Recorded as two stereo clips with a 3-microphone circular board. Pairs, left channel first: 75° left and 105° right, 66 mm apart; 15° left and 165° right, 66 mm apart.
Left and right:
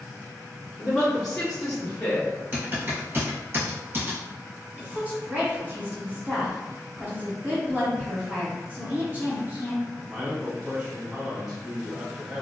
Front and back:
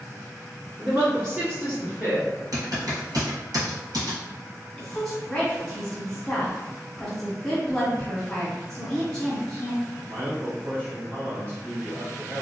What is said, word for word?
The month of sixth is the fifth. It's such dreadful tasting stuff, but it's a good blood purifier, so Aunt Janet can't... My uncle questioned Hans through the octahedrals.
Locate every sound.
0.8 s a woman speaking: 170° left, 1.7 m; by 2.3 s 140° left, 1.3 m
2.5 s typing on a keyboard: 160° right, 1.4 m
4.8 s a woman speaking: 60° right, 1.6 m
10.1 s a man speaking: 175° left, 1.3 m